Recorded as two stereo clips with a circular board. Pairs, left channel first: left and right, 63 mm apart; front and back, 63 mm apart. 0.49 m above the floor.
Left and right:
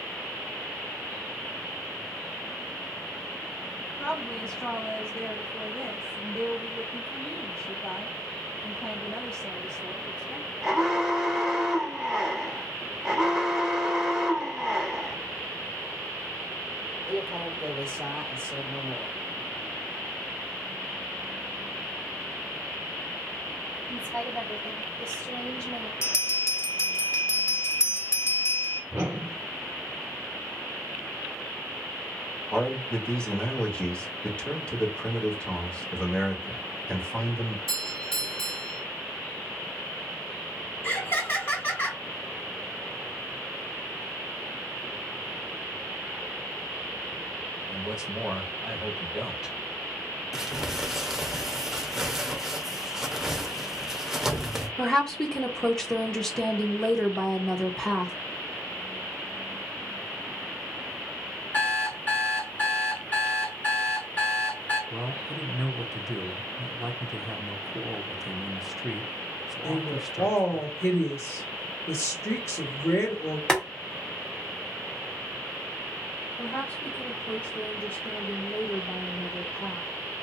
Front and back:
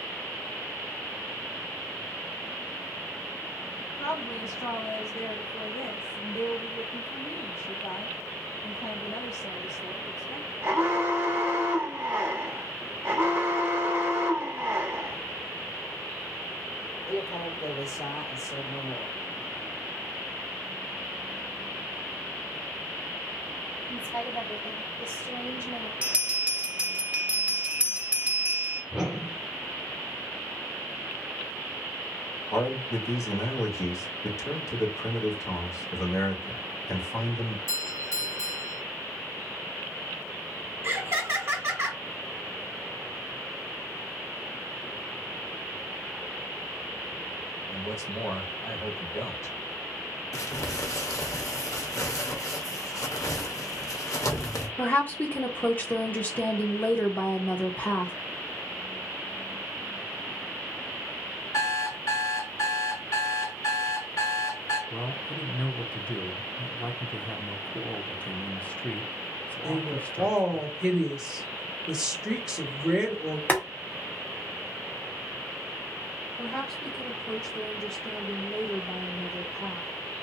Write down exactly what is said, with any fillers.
Probably as strong as there before this, and they will be looking for me, she thought, and climbed another slowly slope expected. Leopold gave a sigh and said no more. In spite of everything, the strange man. Armed with these analogies, return to the primitive tongues of America and find them and what's more, I hope you don't. Perhaps we can approach their understanding later by another path. Well, I didn't know what to do. Not liking to have no quarrel with him in the street. So they were all hideous, with streaks of red or... Perhaps we can approach their understanding later by another path.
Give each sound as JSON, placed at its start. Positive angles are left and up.
{"t": 4.0, "sound": "a woman speaking", "azimuth_deg": 15, "distance_m": 2.0}
{"t": 10.6, "sound": "an alarm", "azimuth_deg": -165, "distance_m": 1.3}
{"t": 17.1, "sound": "a man speaking", "azimuth_deg": 15, "distance_m": 2.5}
{"t": 23.9, "sound": "a woman speaking", "azimuth_deg": 30, "distance_m": 1.9}
{"t": 26.0, "sound": "a bell", "azimuth_deg": 115, "distance_m": 0.7}
{"t": 28.9, "sound": "a whoosh", "azimuth_deg": -100, "distance_m": 1.0}
{"t": 32.5, "sound": "a man speaking", "azimuth_deg": 20, "distance_m": 1.7}
{"t": 37.7, "sound": "a doorbell", "azimuth_deg": 15, "distance_m": 2.5}
{"t": 40.8, "sound": "laughter", "azimuth_deg": 140, "distance_m": 1.5}
{"t": 47.7, "sound": "a man speaking", "azimuth_deg": -10, "distance_m": 2.5}
{"t": 50.3, "sound": "crumpling", "azimuth_deg": -5, "distance_m": 0.9}
{"t": 54.8, "sound": "a woman speaking", "azimuth_deg": 20, "distance_m": 0.9}
{"t": 61.5, "sound": "an alarm clock", "azimuth_deg": 30, "distance_m": 3.0}
{"t": 64.9, "sound": "a man speaking", "azimuth_deg": -5, "distance_m": 0.7}
{"t": 69.6, "sound": "a woman speaking", "azimuth_deg": 105, "distance_m": 1.2}
{"t": 73.5, "sound": "boiling", "azimuth_deg": 25, "distance_m": 1.3}
{"t": 76.4, "sound": "a woman speaking", "azimuth_deg": 65, "distance_m": 1.0}